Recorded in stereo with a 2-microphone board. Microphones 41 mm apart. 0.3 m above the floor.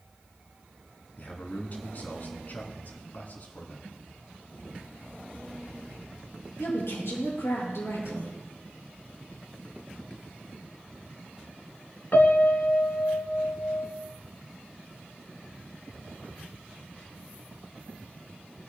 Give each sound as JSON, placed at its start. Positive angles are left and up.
{"t": 1.2, "sound": "a man speaking", "side_deg": 45, "distance_m": 3.5}
{"t": 6.6, "sound": "a woman speaking", "side_deg": 70, "distance_m": 7.5}
{"t": 12.1, "sound": "a piano", "side_deg": 55, "distance_m": 1.2}